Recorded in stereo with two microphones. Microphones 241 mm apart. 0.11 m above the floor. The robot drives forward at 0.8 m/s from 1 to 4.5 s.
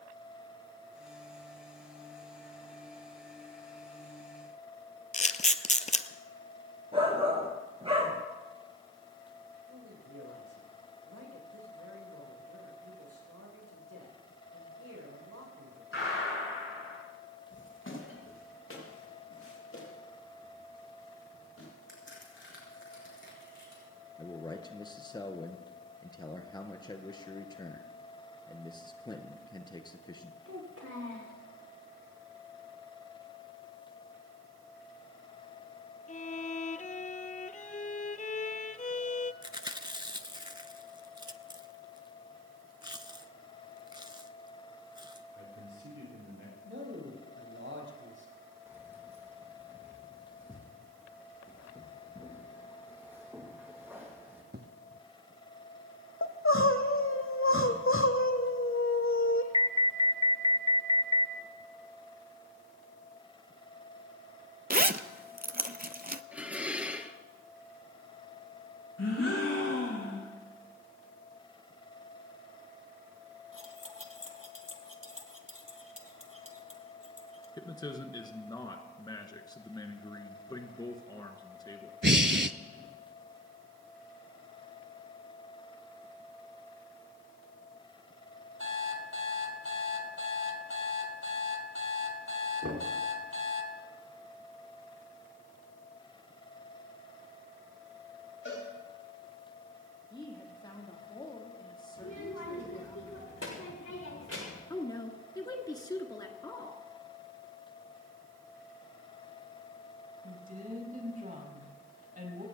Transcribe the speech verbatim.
I will write to Missus Selwyn and tell her how much I wish your return, and Missus Clinton can take sufficient. I've been seated in the neck. No, a large piece. Hypnotism is not magic, said the man in green, putting both arms on the table. He had found a hole in a certain tree. Oh no, it wouldn't be suitable at all. He did and drummed and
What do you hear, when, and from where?
5.1 s a camera shutter: 30° left (ahead or behind), 0.8 m
6.9 s a shout: 25° right (ahead or behind), 1.6 m
9.7 s a man speaking: 80° right, 7 m
15.9 s a gunshot: 55° left (ahead or behind), 9 m
17.5 s footsteps: 50° left (ahead or behind), 4.5 m; by 21.7 s 65° left (ahead or behind), 10.5 m
21.9 s a crack: 50° left (ahead or behind), 6 m
24.2 s a man speaking: 15° left (ahead or behind), 1.6 m
30.4 s a child speaking: 65° right (ahead or behind), 6 m
36.1 s a violin: 35° left (ahead or behind), 0.6 m
39.4 s chewing: 20° right (ahead or behind), 0.6 m
45.4 s a man speaking: 65° right (ahead or behind), 4 m
46.6 s a man speaking: 50° right (ahead or behind), 5.5 m
48.7 s keys jangling: 10° right (ahead or behind), 3.5 m
54.5 s an explosion: 45° right (ahead or behind), 1.3 m
56.2 s crying: 60° left (ahead or behind), 1.6 m
59.5 s an alarm: 20° right (ahead or behind), 1.0 m
64.7 s a zipper: 40° right (ahead or behind), 0.6 m
66.3 s dishes clattering: 5° right (ahead or behind), 1.2 m
69.0 s a gasp: 60° left (ahead or behind), 4 m
73.5 s cutlery clinking: 65° right (ahead or behind), 2 m
77.6 s a man speaking: 15° left (ahead or behind), 1.4 m
82.0 s breathing: 50° right (ahead or behind), 0.5 m
88.6 s an alarm clock: 60° right (ahead or behind), 1.8 m
92.6 s knocking: 65° right (ahead or behind), 4.5 m
98.5 s a cowbell: 55° left (ahead or behind), 10 m
100.1 s a woman speaking: 20° left (ahead or behind), 4 m
102.0 s a child speaking: 70° left (ahead or behind), 7.5 m
104.7 s a woman speaking: 15° left (ahead or behind), 1.8 m
110.2 s a woman speaking: 35° right (ahead or behind), 6 m